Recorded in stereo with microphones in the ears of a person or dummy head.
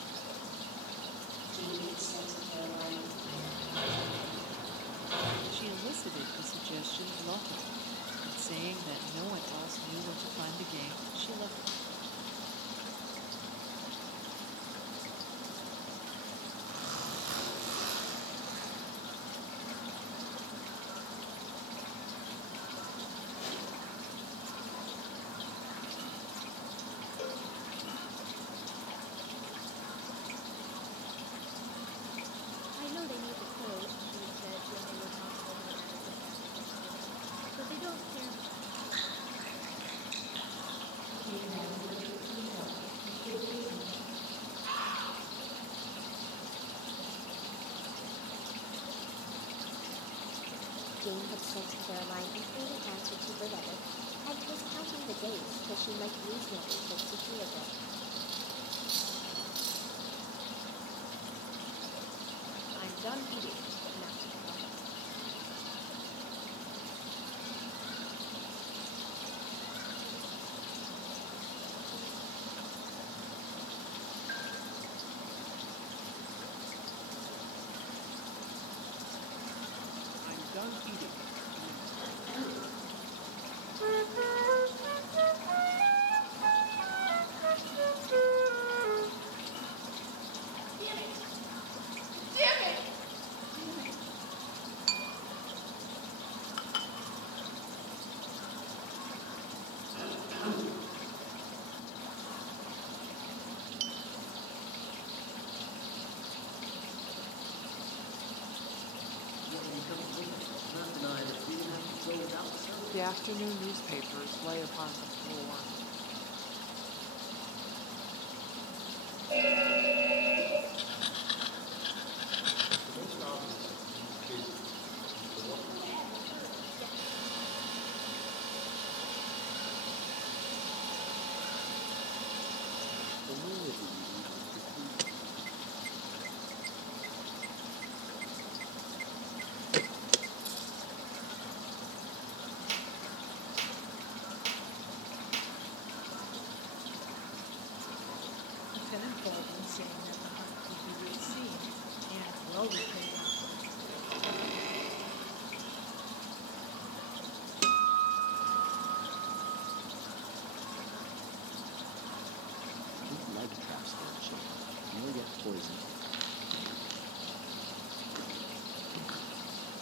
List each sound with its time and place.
1.5 s a woman speaking: 40° right (ahead or behind), 7 m
3.3 s hammering: 5° right (ahead or behind), 7 m
5.5 s a woman speaking: 40° right (ahead or behind), 0.8 m
11.7 s a snare drum: 70° left (ahead or behind), 2.0 m
16.6 s a zipper: 90° right, 7.5 m
23.3 s a whoosh: 45° left (ahead or behind), 9 m
27.2 s a cowbell: 35° left (ahead or behind), 0.9 m
32.8 s a woman speaking: 10° right (ahead or behind), 0.8 m
38.5 s chewing: 40° right (ahead or behind), 5 m
41.1 s a woman speaking: 5° left (ahead or behind), 8.5 m
44.6 s a scream: 80° right, 4.5 m
51.0 s a woman speaking: 20° left (ahead or behind), 1.5 m
56.7 s cutlery clinking: 30° right (ahead or behind), 3 m
62.8 s a woman speaking: 20° left (ahead or behind), 1.7 m
74.3 s a bell: 10° right (ahead or behind), 7.5 m
80.2 s a woman speaking: 45° right (ahead or behind), 0.6 m
82.0 s a cough: 10° left (ahead or behind), 10 m
83.8 s a flute: 60° right (ahead or behind), 0.6 m
90.8 s a shout: 15° right (ahead or behind), 4 m
94.9 s a bell: 80° right, 0.5 m
96.6 s dishes clattering: 55° left (ahead or behind), 1.2 m
99.9 s a cough: 55° right (ahead or behind), 9 m
103.8 s a bell: 40° right (ahead or behind), 0.8 m
109.5 s a man speaking: 80° left, 3 m
112.9 s a woman speaking: 20° left (ahead or behind), 0.6 m
119.3 s an alarm: 15° right (ahead or behind), 1.2 m
120.8 s breathing: 40° left (ahead or behind), 1.3 m
122.9 s a man speaking: 10° left (ahead or behind), 6 m
125.7 s a woman speaking: 40° right (ahead or behind), 2.5 m
127.0 s a hair dryer: 35° right (ahead or behind), 2.5 m
133.3 s a man speaking: 45° right (ahead or behind), 0.8 m
135.0 s an alarm: 45° right (ahead or behind), 0.5 m
140.4 s scissors: 10° left (ahead or behind), 5 m
142.7 s a clap: 40° right (ahead or behind), 1.7 m
148.7 s a woman speaking: 80° left, 1.8 m
152.7 s a squeak: 45° right (ahead or behind), 4 m
157.6 s a guitar: 45° right (ahead or behind), 0.8 m
162.9 s a man speaking: 45° right (ahead or behind), 0.6 m
166.0 s a crack: 75° right (ahead or behind), 4 m